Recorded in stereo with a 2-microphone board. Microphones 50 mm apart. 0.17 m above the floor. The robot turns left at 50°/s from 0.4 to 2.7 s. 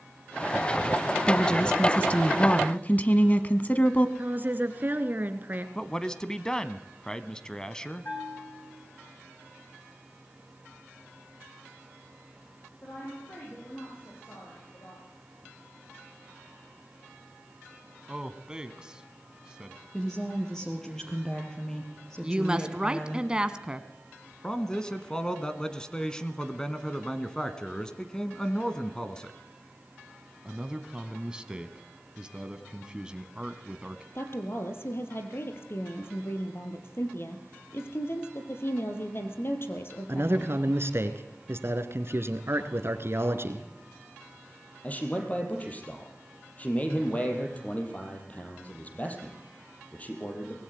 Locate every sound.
1.3 s a woman speaking: 10° left (ahead or behind), 1.3 m; by 4.1 s 30° left (ahead or behind), 1.3 m
4.2 s a woman speaking: 35° right (ahead or behind), 2 m
5.8 s a man speaking: 15° left (ahead or behind), 1.0 m
8.1 s a bell: 40° left (ahead or behind), 7 m
12.8 s a woman speaking: 50° left (ahead or behind), 8.5 m
18.1 s a man speaking: 15° right (ahead or behind), 1.6 m
19.9 s a woman speaking: 10° left (ahead or behind), 3.5 m
22.2 s a woman speaking: 20° right (ahead or behind), 1.2 m
24.4 s a man speaking: 15° left (ahead or behind), 1.8 m
30.4 s a man speaking: 20° right (ahead or behind), 1.6 m
34.1 s a woman speaking: 55° left (ahead or behind), 4 m
40.1 s a man speaking: 55° right (ahead or behind), 2 m
44.8 s a man speaking: 30° left (ahead or behind), 5 m